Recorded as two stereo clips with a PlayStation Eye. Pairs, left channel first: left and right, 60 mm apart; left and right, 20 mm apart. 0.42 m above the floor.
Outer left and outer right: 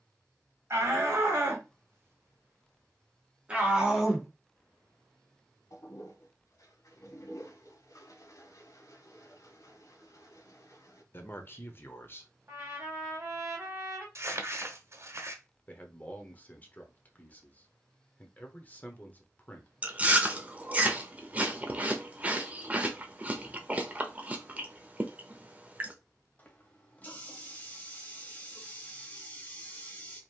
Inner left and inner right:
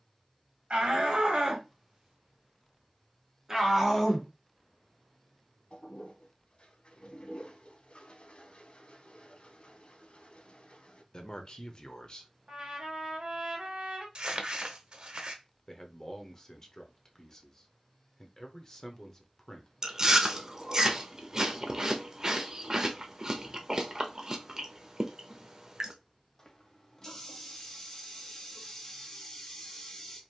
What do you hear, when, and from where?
0.7 s a shout: 55° right (ahead or behind), 2.5 m; by 4.3 s centre (ahead or behind), 1.2 m
5.7 s a toilet flushing: 60° left (ahead or behind), 0.8 m
11.1 s a man speaking: 35° left (ahead or behind), 0.9 m
12.5 s a trumpet: 40° right (ahead or behind), 3 m
14.2 s crumpling: 50° right (ahead or behind), 0.8 m
15.7 s a man speaking: 25° left (ahead or behind), 0.9 m
19.8 s chewing: 25° right (ahead or behind), 0.8 m
26.4 s a running tap: 25° left (ahead or behind), 1.3 m